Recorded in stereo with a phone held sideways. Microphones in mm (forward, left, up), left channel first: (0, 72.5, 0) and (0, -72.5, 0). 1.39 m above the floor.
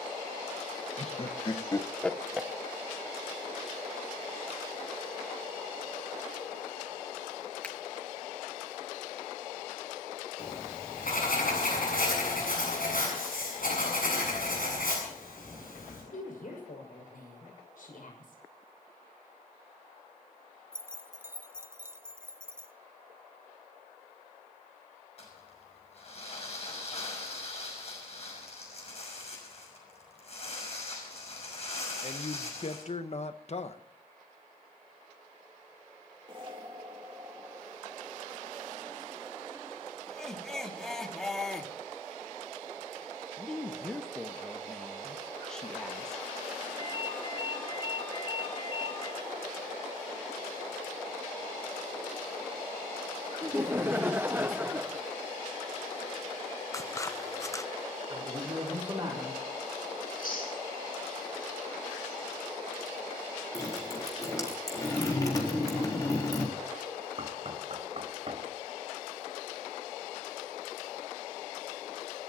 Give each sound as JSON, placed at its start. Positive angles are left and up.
{"t": 1.0, "sound": "laughter", "side_deg": 50, "distance_m": 1.5}
{"t": 7.6, "sound": "a finger snap", "side_deg": 10, "distance_m": 1.2}
{"t": 10.4, "sound": "writing", "side_deg": 75, "distance_m": 7.5}
{"t": 16.0, "sound": "a woman speaking", "side_deg": 75, "distance_m": 6.0}
{"t": 20.7, "sound": "keys jangling", "side_deg": -15, "distance_m": 0.9}
{"t": 25.2, "sound": "crumpling", "side_deg": 45, "distance_m": 6.0}
{"t": 32.0, "sound": "a man speaking", "side_deg": 50, "distance_m": 1.2}
{"t": 36.3, "sound": "an explosion", "side_deg": -35, "distance_m": 3.5}
{"t": 40.1, "sound": "laughter", "side_deg": 5, "distance_m": 2.0}
{"t": 43.4, "sound": "a woman speaking", "side_deg": 5, "distance_m": 1.2}
{"t": 46.8, "sound": "a ringtone", "side_deg": 35, "distance_m": 4.5}
{"t": 53.4, "sound": "laughter", "side_deg": -15, "distance_m": 0.7}
{"t": 56.7, "sound": "scissors", "side_deg": 20, "distance_m": 0.5}
{"t": 58.1, "sound": "a man speaking", "side_deg": -30, "distance_m": 5.0}
{"t": 60.0, "sound": "chewing", "side_deg": 85, "distance_m": 6.5}
{"t": 63.5, "sound": "dripping", "side_deg": 25, "distance_m": 3.5}
{"t": 67.2, "sound": "knocking", "side_deg": -45, "distance_m": 4.0}